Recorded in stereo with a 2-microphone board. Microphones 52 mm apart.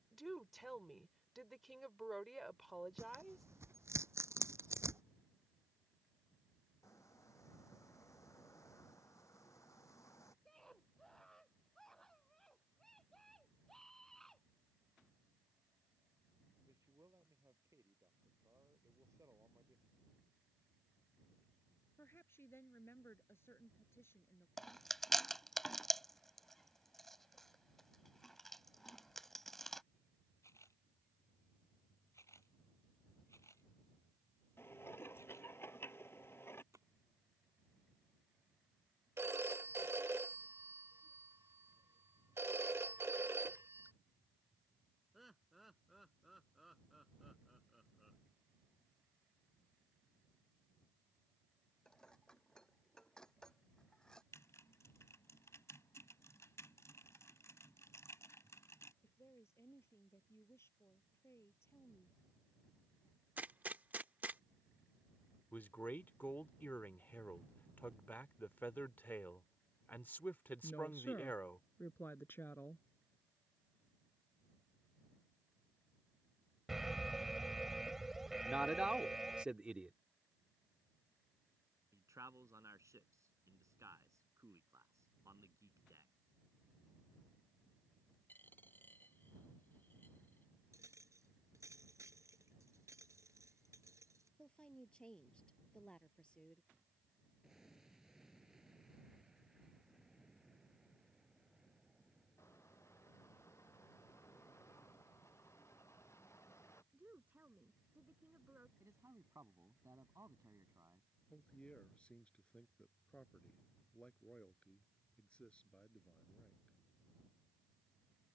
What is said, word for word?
Do tell me, did the king of Barodia apologize? If you will let me have Katie, Doctor Carr, it will settle all my difficulties. Perhaps she then remembered a certain petition in the court. If there is anything that you wish for, pray tell me. Whose great gold earring herald tugged back the feathered tail, and swift had sprung no, the arrow, replied the chattel. Not at all, said the idiot. He travels on our ships, in disguise, coolie class, on the geek deck. He'll find you changed, the latter pursued. Do tell me, did the king of Barodia... It is highly probable that of all the terrier tribes... Pierre seems to think that property, like royalty, exists by divine right.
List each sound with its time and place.
0.1 s a woman speaking: centre (ahead or behind)
3.0 s tearing paper: 60° right (ahead or behind)
6.8 s a squeak: 80° left
10.4 s a scream: 10° left (ahead or behind)
16.7 s a man speaking: 85° right
22.0 s a woman speaking: 50° left (ahead or behind)
24.6 s chewing: 5° left (ahead or behind)
30.4 s a camera shutter: 70° left (ahead or behind)
34.6 s dishes clattering: 50° left (ahead or behind)
36.7 s a splash: 85° right
39.2 s a phone ringing: 60° right (ahead or behind)
45.1 s laughter: centre (ahead or behind)
51.9 s dishes clattering: 15° left (ahead or behind)
54.3 s typing on a keyboard: 65° left (ahead or behind)
59.0 s a woman speaking: 60° left (ahead or behind)
63.4 s a gunshot: 30° right (ahead or behind)
65.5 s a man speaking: 40° left (ahead or behind)
70.6 s a woman speaking: 45° left (ahead or behind)
76.7 s an alarm: 5° right (ahead or behind)
78.5 s a man speaking: 20° right (ahead or behind)
81.9 s a man speaking: 80° right
88.3 s a dropped coin: 40° left (ahead or behind)
90.7 s a clink: 75° right (ahead or behind)
94.4 s a woman speaking: 20° left (ahead or behind)
97.4 s an explosion: 10° right (ahead or behind)
102.4 s a squeak: 65° left (ahead or behind)
106.9 s a woman speaking: 40° right (ahead or behind)
108.8 s a man speaking: 70° right (ahead or behind)
111.3 s a man speaking: 20° left (ahead or behind)